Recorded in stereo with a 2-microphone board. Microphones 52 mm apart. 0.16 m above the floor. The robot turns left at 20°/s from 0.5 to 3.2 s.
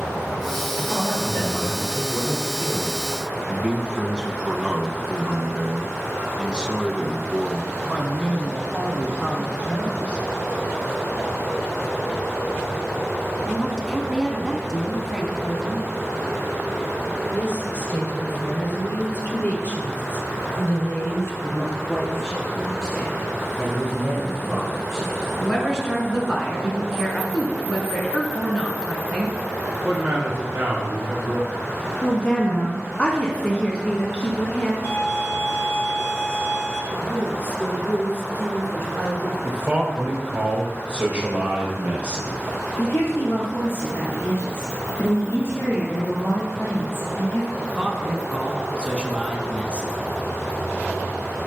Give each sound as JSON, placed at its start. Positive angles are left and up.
{"t": 0.8, "sound": "a man speaking", "azimuth_deg": 110, "distance_m": 3.5}
{"t": 3.5, "sound": "a man speaking", "side_deg": -20, "distance_m": 1.0}
{"t": 7.8, "sound": "a man speaking", "side_deg": 20, "distance_m": 1.1}
{"t": 13.4, "sound": "a woman speaking", "side_deg": -10, "distance_m": 1.1}
{"t": 17.3, "sound": "a woman speaking", "side_deg": 40, "distance_m": 1.7}
{"t": 21.4, "sound": "a man speaking", "side_deg": 0, "distance_m": 2.5}
{"t": 25.4, "sound": "a woman speaking", "side_deg": 10, "distance_m": 2.5}
{"t": 29.8, "sound": "a man speaking", "side_deg": -35, "distance_m": 1.6}
{"t": 32.0, "sound": "a woman speaking", "side_deg": 20, "distance_m": 1.1}
{"t": 34.8, "sound": "a violin", "side_deg": 50, "distance_m": 1.8}
{"t": 36.9, "sound": "a man speaking", "side_deg": 40, "distance_m": 3.5}
{"t": 39.4, "sound": "a man speaking", "side_deg": -35, "distance_m": 3.0}
{"t": 42.8, "sound": "a woman speaking", "side_deg": 45, "distance_m": 2.0}
{"t": 47.6, "sound": "a man speaking", "side_deg": -25, "distance_m": 1.3}